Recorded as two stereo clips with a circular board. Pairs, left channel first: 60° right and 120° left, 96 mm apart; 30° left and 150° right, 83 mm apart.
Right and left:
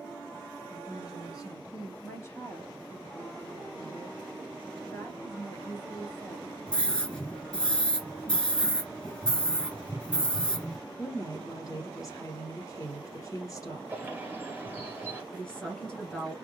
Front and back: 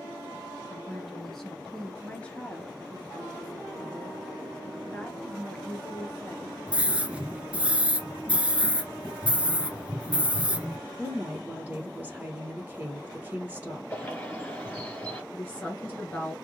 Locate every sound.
0.7 s a woman speaking: 55° right, 1.7 m
2.0 s a woman speaking: 35° right, 1.5 m
6.7 s a scream: 110° right, 1.1 m
11.0 s a woman speaking: 90° right, 1.7 m
13.9 s a bird: 85° left, 1.7 m
15.3 s a woman speaking: straight ahead, 1.8 m